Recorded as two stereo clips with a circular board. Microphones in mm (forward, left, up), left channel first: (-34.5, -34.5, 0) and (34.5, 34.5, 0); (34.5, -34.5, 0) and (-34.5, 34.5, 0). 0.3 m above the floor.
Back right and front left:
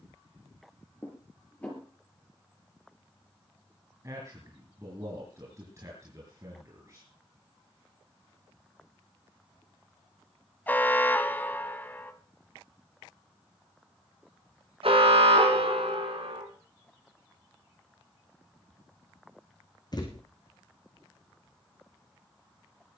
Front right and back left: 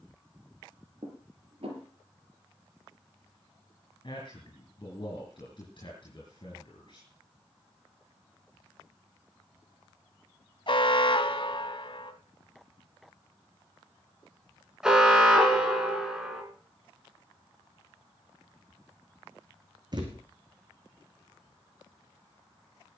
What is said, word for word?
Attribute beloved of detected offenders.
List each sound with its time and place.
1.0 s dishes clattering: 150° left, 4.5 m
4.0 s a man speaking: 10° right, 4.5 m
10.7 s an alarm: 65° right, 1.3 m
14.8 s an alarm: 50° left, 3 m
19.9 s a thud: straight behind, 3.5 m